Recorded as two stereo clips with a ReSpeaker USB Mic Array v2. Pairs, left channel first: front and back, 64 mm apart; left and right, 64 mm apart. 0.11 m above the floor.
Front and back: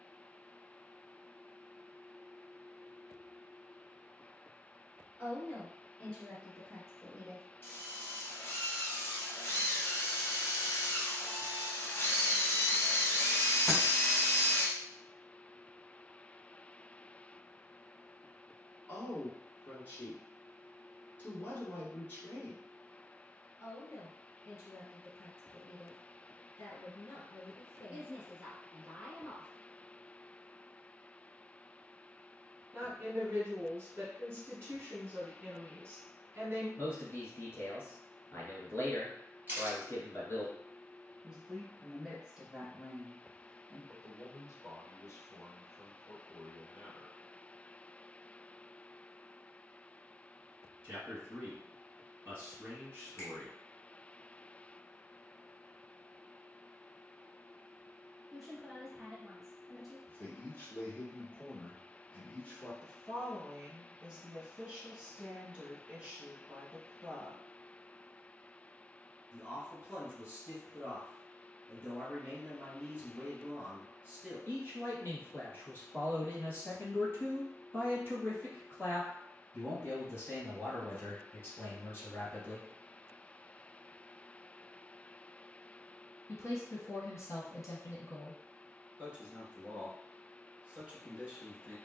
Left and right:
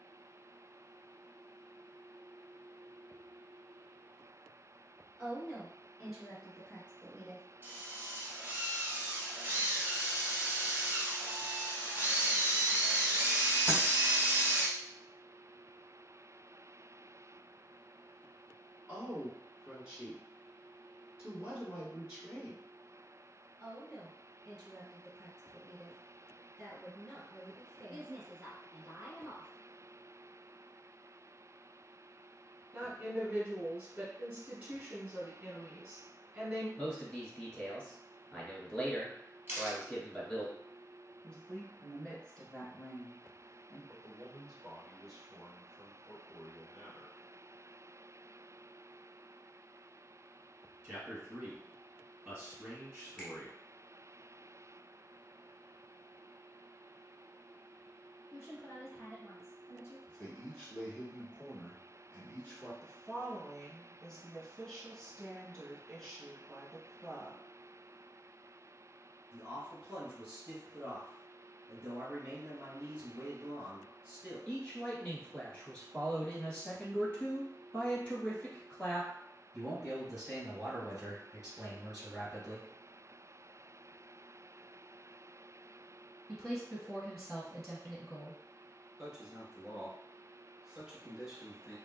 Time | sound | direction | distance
5.2 | a woman speaking | 25° left | 1.6 m
7.6 | a drill | 40° right | 1.2 m
13.7 | breaking glass | 70° right | 1.4 m
18.9 | a woman speaking | 20° right | 1.5 m
23.6 | a woman speaking | 5° left | 1.9 m
27.9 | a woman speaking | 130° right | 1.1 m
32.7 | a woman speaking | 155° right | 1.7 m
36.8 | a man speaking | 15° left | 1.4 m
39.5 | a camera shutter | 130° right | 1.5 m
41.2 | a woman speaking | 130° left | 1.0 m
43.9 | a man speaking | straight ahead | 1.6 m
50.8 | a man speaking | 130° right | 1.9 m
53.2 | a finger snap | 10° right | 1.8 m
58.3 | a woman speaking | 95° left | 1.8 m
60.1 | a man speaking | 30° left | 1.1 m
62.8 | a woman speaking | 155° left | 1.2 m
69.3 | a man speaking | 130° right | 1.9 m
74.5 | a man speaking | 25° left | 1.4 m
79.5 | a man speaking | 10° right | 1.9 m
86.3 | a woman speaking | straight ahead | 1.7 m
89.0 | a man speaking | 150° right | 1.1 m